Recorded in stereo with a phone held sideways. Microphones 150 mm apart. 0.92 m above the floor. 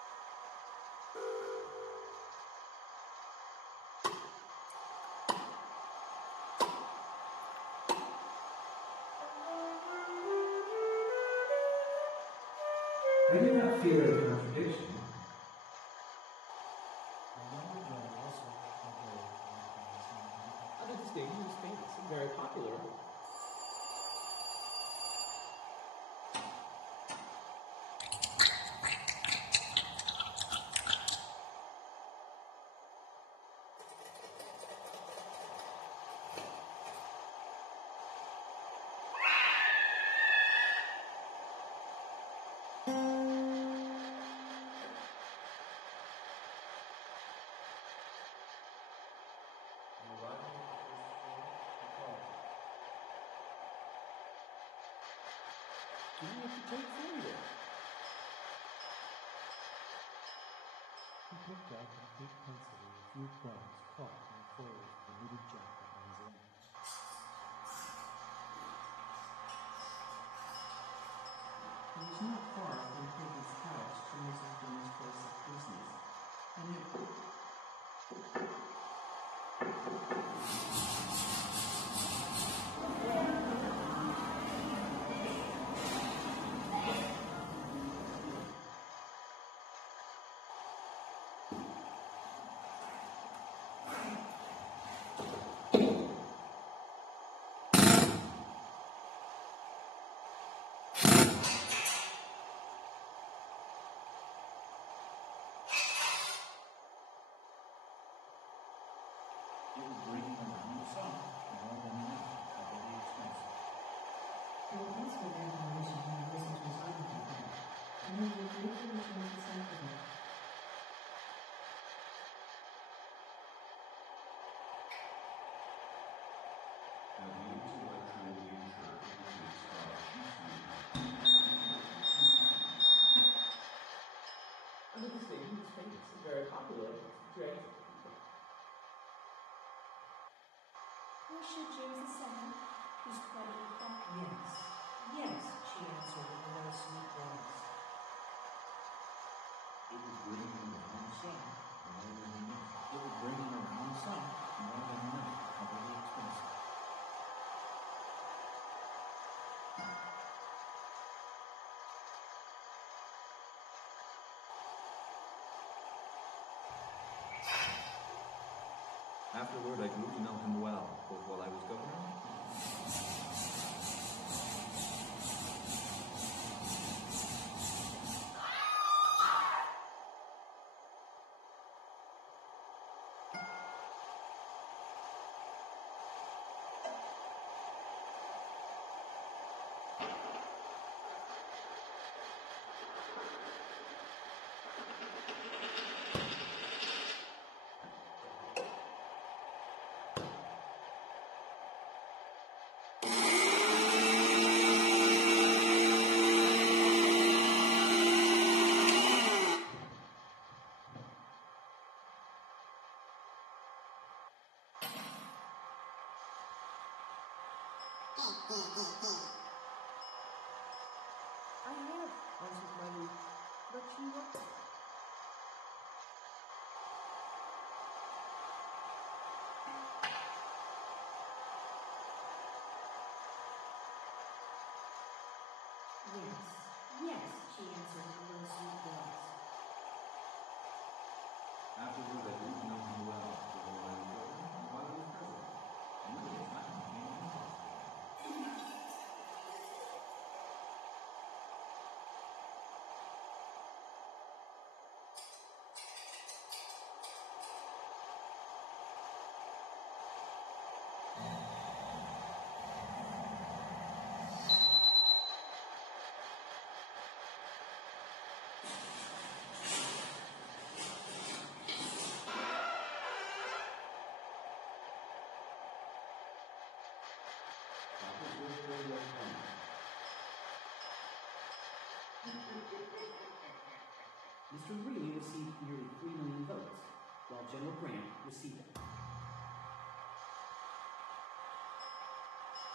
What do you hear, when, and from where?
1.1 s an alarm: 5° right (ahead or behind), 2.5 m
4.0 s a pop: 30° right (ahead or behind), 0.9 m
9.2 s a flute: 45° right (ahead or behind), 2 m
13.3 s a man speaking: 65° right (ahead or behind), 6.5 m
17.3 s a man speaking: 25° left (ahead or behind), 2.0 m
20.8 s a woman speaking: 40° left (ahead or behind), 0.7 m
23.2 s a phone ringing: 35° right (ahead or behind), 4 m
26.3 s tapping: 60° right (ahead or behind), 0.8 m
28.0 s chewing: 40° left (ahead or behind), 0.5 m
33.8 s cutlery clinking: 25° right (ahead or behind), 1.5 m
39.1 s a scream: 20° right (ahead or behind), 3.5 m
42.9 s a guitar: 50° right (ahead or behind), 1.1 m
44.8 s chopping: 85° right, 5 m
50.0 s a man speaking: 30° right (ahead or behind), 4.5 m
56.2 s a man speaking: 40° left (ahead or behind), 0.7 m
61.3 s a man speaking: 45° right (ahead or behind), 0.6 m
66.5 s chewing: 50° right (ahead or behind), 6 m
72.0 s a woman speaking: 10° left (ahead or behind), 1.4 m
76.9 s knocking: centre (ahead or behind), 4 m
80.2 s a whoosh: 50° right (ahead or behind), 5 m
82.7 s a sneeze: 45° right (ahead or behind), 1.3 m
91.5 s a zipper: 45° right (ahead or behind), 2.5 m
97.7 s a drill: 5° right (ahead or behind), 0.6 m
101.3 s a rattle: 50° right (ahead or behind), 5 m
106.0 s a cupboard door: 75° right (ahead or behind), 1.6 m
109.8 s a man speaking: 65° right (ahead or behind), 1.9 m
114.7 s a woman speaking: 15° right (ahead or behind), 3 m
124.9 s a finger snap: 60° right (ahead or behind), 5 m
127.2 s a man speaking: 40° right (ahead or behind), 5 m
130.9 s a fire alarm: 10° right (ahead or behind), 2.5 m
134.9 s a woman speaking: 30° left (ahead or behind), 1.4 m
141.3 s a woman speaking: 50° right (ahead or behind), 2.5 m
144.0 s a woman speaking: 50° right (ahead or behind), 6 m
149.9 s a man speaking: 55° right (ahead or behind), 2 m
152.9 s a man speaking: 25° right (ahead or behind), 1.2 m
159.8 s a guitar: 65° right (ahead or behind), 3.5 m
166.7 s a hiss: 25° left (ahead or behind), 1.2 m
169.3 s a man speaking: centre (ahead or behind), 1.1 m
172.2 s a whoosh: 20° left (ahead or behind), 3.5 m
178.3 s a scream: 40° right (ahead or behind), 2.5 m
183.3 s a guitar: 80° right, 1.3 m
186.8 s a cowbell: 55° right (ahead or behind), 0.9 m
190.0 s a dropped coin: 55° right (ahead or behind), 1.8 m
196.1 s a rattle: 15° left (ahead or behind), 0.9 m
203.0 s a blender: 50° right (ahead or behind), 0.7 m
209.7 s a crack: 65° left (ahead or behind), 0.7 m
214.8 s cutlery clinking: 55° right (ahead or behind), 2 m
218.2 s laughter: 55° right (ahead or behind), 1.1 m
221.7 s a woman speaking: 15° right (ahead or behind), 0.7 m
224.3 s a clink: 25° right (ahead or behind), 1.0 m
229.7 s a dropped coin: 25° right (ahead or behind), 2 m
236.0 s a woman speaking: 5° right (ahead or behind), 3 m
241.8 s a man speaking: 40° right (ahead or behind), 5.5 m
248.2 s a splash: 45° right (ahead or behind), 3.5 m
255.2 s scissors: 25° right (ahead or behind), 5.5 m
261.1 s snoring: 50° right (ahead or behind), 4.5 m
264.5 s an alarm: 15° left (ahead or behind), 2 m
268.6 s footsteps: 70° right (ahead or behind), 4.5 m; by 272.2 s 65° right (ahead or behind), 9.5 m
272.3 s a squeak: 5° left (ahead or behind), 0.7 m
278.0 s a man speaking: 60° right (ahead or behind), 5 m
282.2 s laughter: 30° right (ahead or behind), 2.5 m
284.5 s a man speaking: 10° right (ahead or behind), 2.0 m
288.8 s a thud: 5° right (ahead or behind), 0.8 m